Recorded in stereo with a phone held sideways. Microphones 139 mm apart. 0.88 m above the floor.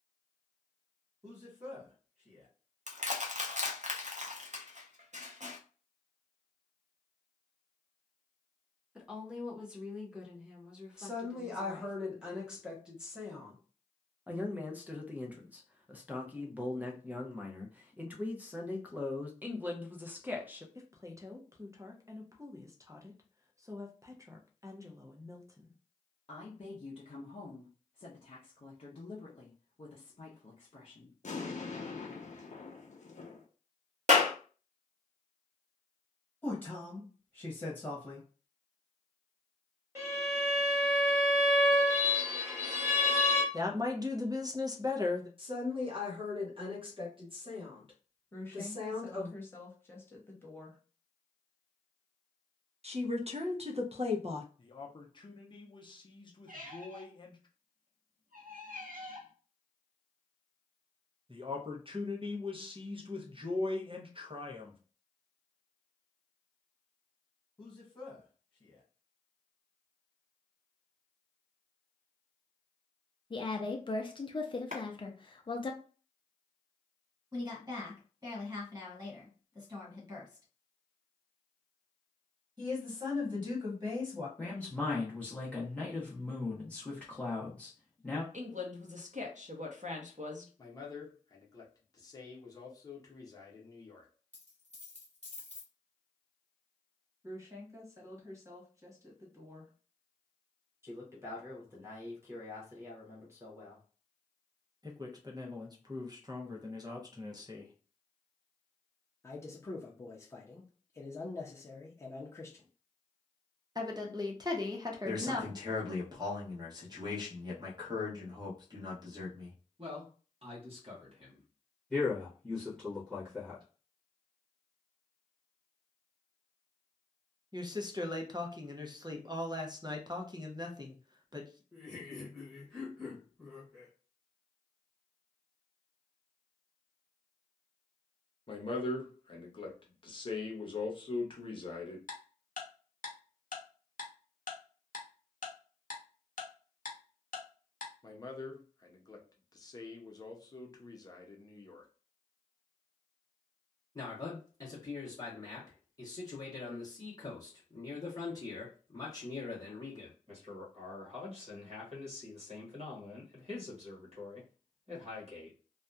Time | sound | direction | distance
1.2 | a man speaking | 55° right (ahead or behind) | 1.5 m
2.9 | crushing | 60° right (ahead or behind) | 0.5 m
8.9 | a woman speaking | 5° right (ahead or behind) | 0.8 m
11.0 | a woman speaking | 5° right (ahead or behind) | 1.1 m
14.3 | a man speaking | 10° right (ahead or behind) | 0.5 m
19.4 | a woman speaking | 15° right (ahead or behind) | 0.6 m
20.8 | a woman speaking | 20° right (ahead or behind) | 0.5 m
26.3 | a woman speaking | 40° left (ahead or behind) | 0.6 m
31.2 | an explosion | 55° left (ahead or behind) | 0.6 m
34.1 | a clap | 55° right (ahead or behind) | 0.8 m
36.4 | a man speaking | 10° left (ahead or behind) | 1.0 m
40.0 | a violin | 20° right (ahead or behind) | 1.1 m
43.5 | a woman speaking | 25° right (ahead or behind) | 0.5 m
45.4 | a woman speaking | 40° right (ahead or behind) | 1.1 m
48.3 | a woman speaking | 15° left (ahead or behind) | 0.8 m
52.8 | a woman speaking | 50° right (ahead or behind) | 0.5 m
54.6 | a man speaking | 35° left (ahead or behind) | 0.6 m
56.5 | a squeak | 85° right | 0.8 m
61.3 | a man speaking | 40° right (ahead or behind) | 0.7 m
67.6 | a man speaking | 20° left (ahead or behind) | 1.2 m
73.3 | a woman speaking | 35° left (ahead or behind) | 0.5 m
74.7 | a clap | 70° right (ahead or behind) | 1.4 m
77.3 | a woman speaking | 30° right (ahead or behind) | 1.4 m
82.6 | a woman speaking | 30° right (ahead or behind) | 1.3 m
84.4 | a man speaking | 10° left (ahead or behind) | 0.8 m
88.3 | a woman speaking | 60° right (ahead or behind) | 0.7 m
90.6 | a man speaking | 25° left (ahead or behind) | 0.8 m
94.3 | a dropped coin | 55° right (ahead or behind) | 1.5 m
97.2 | a woman speaking | 20° right (ahead or behind) | 1.1 m
100.8 | a man speaking | 20° right (ahead or behind) | 0.9 m
104.8 | a man speaking | 30° right (ahead or behind) | 0.7 m
109.2 | a man speaking | 20° left (ahead or behind) | 0.6 m
113.8 | a woman speaking | 30° right (ahead or behind) | 0.7 m
115.0 | a man speaking | 30° right (ahead or behind) | 1.1 m
119.8 | a man speaking | 45° right (ahead or behind) | 1.0 m
121.9 | a man speaking | 5° right (ahead or behind) | 1.1 m
127.5 | a man speaking | 30° right (ahead or behind) | 0.5 m
131.7 | laughter | 10° right (ahead or behind) | 1.0 m
138.5 | a man speaking | 40° left (ahead or behind) | 0.8 m
142.1 | ticking | 75° left (ahead or behind) | 0.7 m
148.0 | a man speaking | 25° left (ahead or behind) | 0.6 m
153.9 | a man speaking | 25° left (ahead or behind) | 0.9 m
160.3 | a man speaking | 50° right (ahead or behind) | 1.4 m